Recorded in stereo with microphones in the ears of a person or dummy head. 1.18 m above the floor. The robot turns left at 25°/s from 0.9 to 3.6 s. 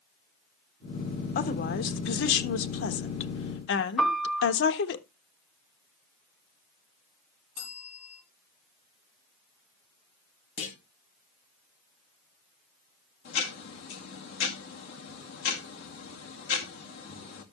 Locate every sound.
1.4 s a woman speaking: 125° left, 1.1 m; by 5.0 s 70° left, 1.1 m
4.0 s a piano: centre (ahead or behind), 0.7 m
7.6 s a bell: 60° left (ahead or behind), 5.5 m
10.6 s a clunk: 45° left (ahead or behind), 1.2 m
13.2 s ticking: 70° left (ahead or behind), 2 m